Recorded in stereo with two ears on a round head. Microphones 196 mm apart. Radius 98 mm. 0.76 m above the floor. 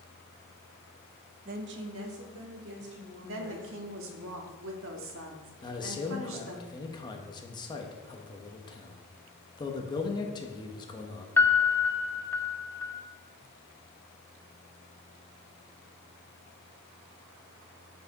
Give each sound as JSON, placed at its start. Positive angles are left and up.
{"t": 1.4, "sound": "a woman speaking", "side_deg": -35, "distance_m": 0.7}
{"t": 3.2, "sound": "a woman speaking", "side_deg": -65, "distance_m": 1.4}
{"t": 5.6, "sound": "a man speaking", "side_deg": 20, "distance_m": 1.0}
{"t": 11.4, "sound": "a piano", "side_deg": 10, "distance_m": 0.6}